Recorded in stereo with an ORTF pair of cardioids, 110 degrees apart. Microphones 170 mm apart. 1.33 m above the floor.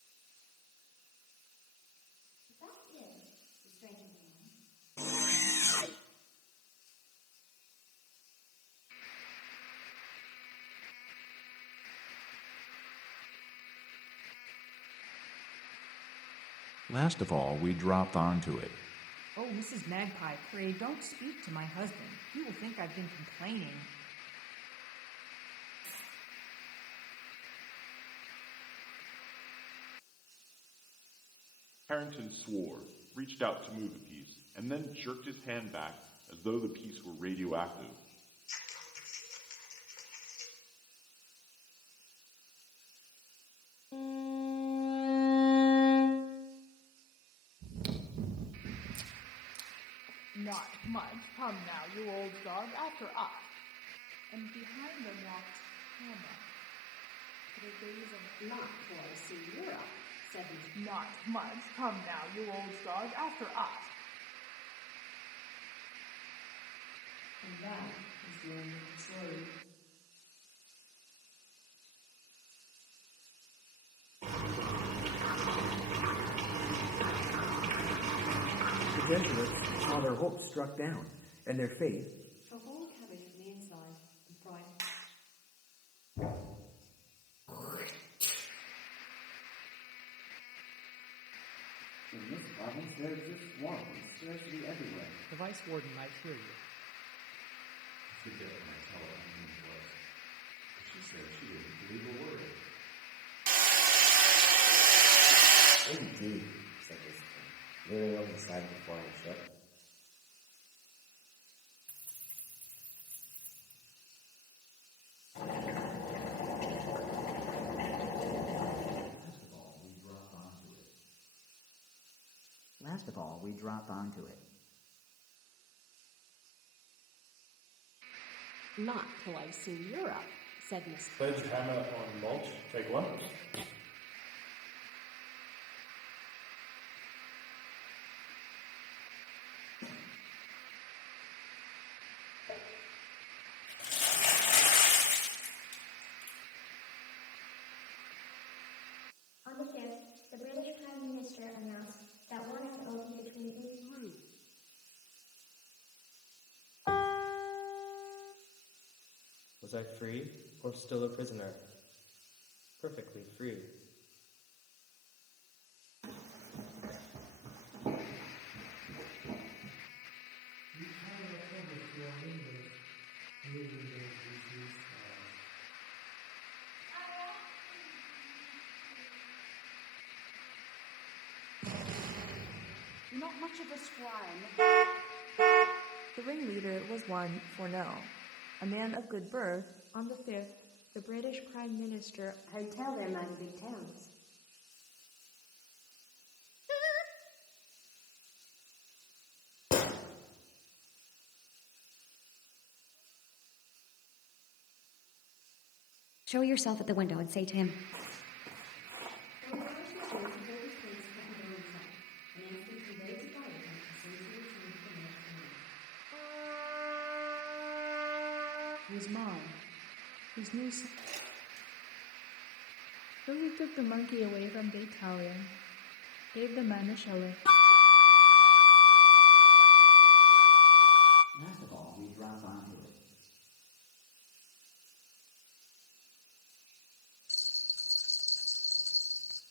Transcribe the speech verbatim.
That is the striking man. Last of all, we dropped onto it. Oh, Missus Magpie, pray don't speak to my husband. He will think I've been complaining. Harrington swore, reached out to move the piece, and then jerked his hand back as though the piece were radioactive. Not much. Come now, you old dog, after us. And behind them walked Hannah. The days of black boy, see, you're up. Said he. Not much. Come now, you old dog, after us. And that is the end of the story. The Jesuits saw their hopes struck down, and their faith. For all cabbage on the inside and fried. In this province, there exists want and scarcity everywhere. The vice warden might hear you. Forget my tell her who it was. She said she didn't believe a word. Indeed, said this thing, living on the side of the flying ship. Last of all, we dropped onto it. Not till I see Europe, said Miss Pledged hammer on mulch. Take one. On the fifth, the British Prime Minister announced that war had opened between the groups. Was I free or still a prisoner? Perfectly free. Not much of a scribe. The ringleader was one Fourneau, a man of good birth. On the fifth, the British Prime Minister had tell them out of big towns. Show yourself at the window and say to him, his mom, his niece. So he took the monkey away from the Italian, gave the man a shilling. Last of all, we drop onto it.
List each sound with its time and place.
2.5 s a woman speaking: 70° left, 8 m
5.0 s a zipper: 15° left, 0.7 m
16.9 s a man speaking: straight ahead, 0.8 m
19.4 s a woman speaking: 60° right, 1.2 m
25.8 s a dropped coin: 45° right, 7.5 m
31.9 s a man speaking: 5° right, 1.8 m
38.5 s scissors: 50° left, 3.5 m
43.9 s a violin: 30° left, 1.7 m
47.6 s chewing: 60° right, 1.7 m
50.4 s a woman speaking: 25° left, 1.4 m
54.3 s a woman speaking: 55° right, 2 m
58.4 s a woman speaking: 55° left, 3.5 m
60.8 s a woman speaking: 15° right, 2.0 m
67.4 s a woman speaking: 70° left, 7 m
74.2 s boiling: 55° right, 9.5 m
79.0 s a man speaking: 10° left, 1.9 m
82.5 s a woman speaking: 50° left, 4 m
84.8 s a finger snap: 15° right, 1.7 m
86.2 s a thud: 65° left, 4.5 m
87.5 s throat clearing: 30° left, 4.5 m
92.1 s a man speaking: 30° left, 3.5 m
95.3 s a man speaking: 50° right, 0.9 m
98.1 s a man speaking: 65° right, 7.5 m
103.5 s hammering: 55° right, 2.5 m
105.9 s a man speaking: 15° left, 5 m
111.9 s keys jangling: 10° right, 5.5 m
115.3 s boiling: 70° left, 9 m
119.1 s a man speaking: 55° left, 6 m
122.8 s a man speaking: 20° left, 1.5 m
128.8 s a woman speaking: 30° right, 1.5 m
131.2 s hammering: 40° right, 4.5 m
133.2 s writing: 10° right, 1.6 m
139.8 s a snare drum: 60° left, 9 m
142.5 s crumpling: 50° left, 8 m
149.4 s a woman speaking: 65° left, 9.5 m
153.8 s a woman speaking: 25° left, 1.6 m
156.9 s a piano: 25° left, 0.8 m
159.6 s a man speaking: 35° left, 2 m
166.0 s running footsteps: 45° right, 4.5 m
170.7 s a man speaking: 50° right, 9.5 m
176.9 s a child speaking: 70° right, 7.5 m
181.6 s an explosion: 55° right, 1.5 m
183.1 s a woman speaking: 5° left, 2.5 m
184.6 s an alarm: 60° right, 1.4 m
186.2 s a woman speaking: 15° right, 1.0 m
189.9 s a woman speaking: 60° left, 1.3 m
192.5 s a woman speaking: 20° left, 2.5 m
196.7 s singing: 50° left, 0.7 m
199.7 s a gunshot: 55° left, 2.5 m
206.3 s a woman speaking: 65° left, 1.0 m
207.9 s footsteps: 20° right, 6 m
209.4 s a woman speaking: 55° left, 6 m
216.1 s a trumpet: 20° right, 1.2 m
218.9 s a woman speaking: 50° right, 1.8 m
221.0 s crumpling: 55° right, 10 m
223.3 s a woman speaking: 65° left, 0.9 m
227.4 s a flute: 30° left, 0.5 m
231.3 s a man speaking: 50° left, 3.5 m
237.3 s a bell: 15° left, 0.7 m